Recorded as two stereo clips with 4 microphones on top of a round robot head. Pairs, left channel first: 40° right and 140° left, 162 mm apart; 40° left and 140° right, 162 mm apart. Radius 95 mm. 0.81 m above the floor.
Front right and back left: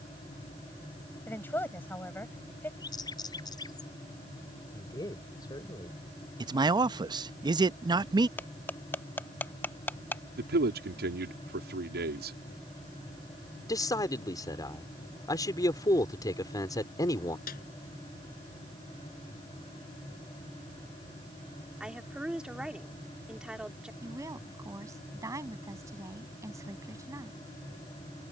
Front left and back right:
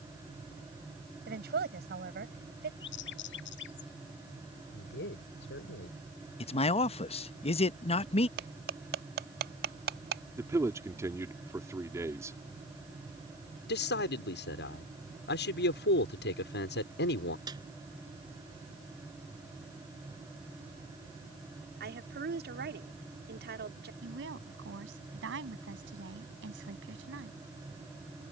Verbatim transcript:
The ventriloquist, however, fit... Indeed, certainly. It's my office, is it not me? The pillage continued for three days. Decidedly, said I. I should be a fool to take offense at anyone. I have perused a writing entitled... You will, of course, dine with us today and sleep here tonight.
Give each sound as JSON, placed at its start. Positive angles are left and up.
{"t": 1.3, "sound": "a woman speaking", "azimuth_deg": -115}
{"t": 2.8, "sound": "a bird", "azimuth_deg": 30}
{"t": 4.7, "sound": "a man speaking", "azimuth_deg": 30}
{"t": 6.4, "sound": "a man speaking", "azimuth_deg": 85}
{"t": 8.4, "sound": "cutlery clinking", "azimuth_deg": -115}
{"t": 10.4, "sound": "a man speaking", "azimuth_deg": 145}
{"t": 13.7, "sound": "a man speaking", "azimuth_deg": 30}
{"t": 17.5, "sound": "a snare drum", "azimuth_deg": -75}
{"t": 21.8, "sound": "a woman speaking", "azimuth_deg": -135}
{"t": 24.0, "sound": "a woman speaking", "azimuth_deg": -145}